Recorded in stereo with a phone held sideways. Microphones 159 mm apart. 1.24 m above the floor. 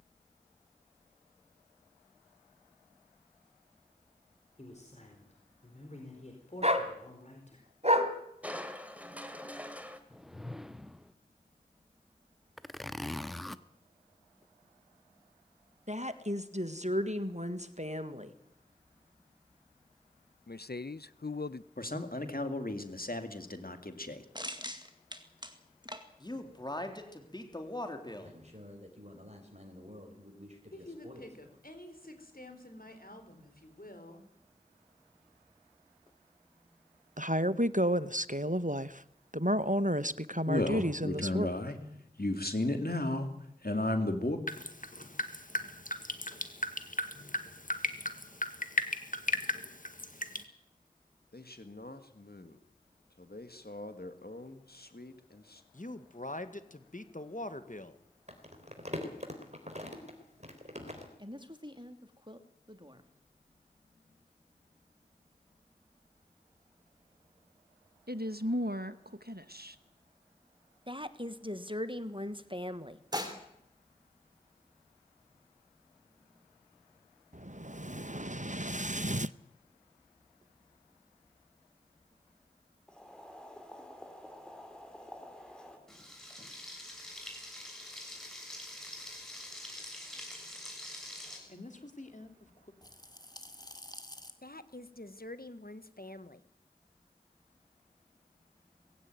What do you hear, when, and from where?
4.6 s a man speaking: 45° left (ahead or behind), 4.5 m
6.6 s a dog barking: 40° right (ahead or behind), 2 m
8.4 s crushing: 10° right (ahead or behind), 2 m
10.1 s a whoosh: centre (ahead or behind), 0.7 m
12.6 s a zipper: centre (ahead or behind), 0.9 m
15.9 s a woman speaking: 45° right (ahead or behind), 1.8 m
20.5 s a man speaking: 90° left, 0.8 m
21.8 s a man speaking: 65° left (ahead or behind), 2.5 m
24.4 s crushing: 25° right (ahead or behind), 2 m
26.2 s a man speaking: 25° left (ahead or behind), 3.5 m
28.2 s a man speaking: 45° right (ahead or behind), 5 m
30.7 s a woman speaking: 65° left (ahead or behind), 4.5 m
37.2 s a woman speaking: 55° right (ahead or behind), 0.8 m
40.5 s a man speaking: 75° left (ahead or behind), 3.5 m
44.5 s dripping: 55° left (ahead or behind), 1.8 m
51.3 s a man speaking: 80° left, 1.7 m
55.7 s a man speaking: 55° left (ahead or behind), 1.7 m
58.3 s crumpling: 45° right (ahead or behind), 3.5 m
61.2 s a woman speaking: 30° right (ahead or behind), 2.5 m
68.1 s a woman speaking: 80° right, 1.1 m
70.9 s a woman speaking: 30° right (ahead or behind), 1.4 m
73.1 s dishes clattering: 25° right (ahead or behind), 3 m
77.3 s an explosion: 50° right (ahead or behind), 0.6 m
82.9 s boiling: 5° left (ahead or behind), 4 m
85.9 s frying: 5° left (ahead or behind), 7 m
91.5 s a woman speaking: 50° left (ahead or behind), 3 m
92.8 s a pop: 25° left (ahead or behind), 2.0 m
94.4 s a woman speaking: 70° left (ahead or behind), 1.4 m